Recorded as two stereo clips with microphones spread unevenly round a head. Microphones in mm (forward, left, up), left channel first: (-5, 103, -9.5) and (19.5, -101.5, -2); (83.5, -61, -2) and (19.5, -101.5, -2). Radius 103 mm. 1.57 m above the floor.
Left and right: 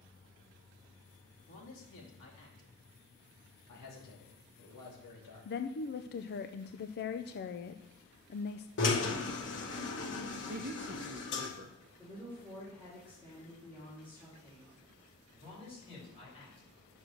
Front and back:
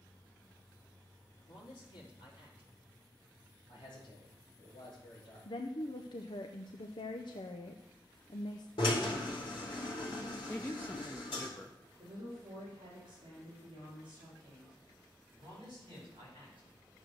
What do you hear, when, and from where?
1.4 s a man speaking: 70° left, 3.5 m
3.7 s a man speaking: 95° left, 3 m
5.5 s a woman speaking: 60° left, 0.6 m
8.8 s a drill: 65° left, 2.5 m
10.5 s a woman speaking: 35° right, 0.9 m
12.0 s a woman speaking: straight behind, 4 m
15.3 s a man speaking: 160° left, 7.5 m